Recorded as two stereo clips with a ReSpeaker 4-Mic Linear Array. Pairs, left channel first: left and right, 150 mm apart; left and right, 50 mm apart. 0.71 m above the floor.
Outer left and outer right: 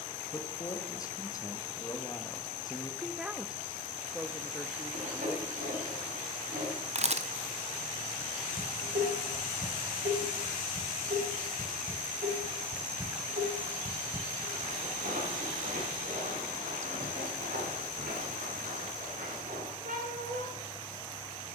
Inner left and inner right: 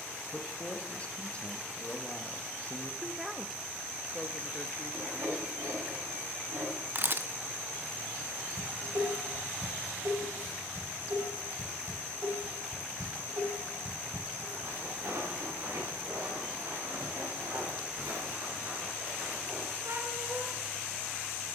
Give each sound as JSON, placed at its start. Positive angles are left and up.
{"t": 0.3, "sound": "a man speaking", "side_deg": 25, "distance_m": 0.9}
{"t": 3.0, "sound": "a woman speaking", "side_deg": -5, "distance_m": 0.5}
{"t": 4.9, "sound": "sawing", "side_deg": -65, "distance_m": 5.5}
{"t": 7.0, "sound": "a camera shutter", "side_deg": -45, "distance_m": 0.7}
{"t": 8.6, "sound": "dishes clattering", "side_deg": -85, "distance_m": 3.0}
{"t": 14.6, "sound": "footsteps", "side_deg": -65, "distance_m": 5.0}
{"t": 19.9, "sound": "a cat meowing", "side_deg": -65, "distance_m": 1.8}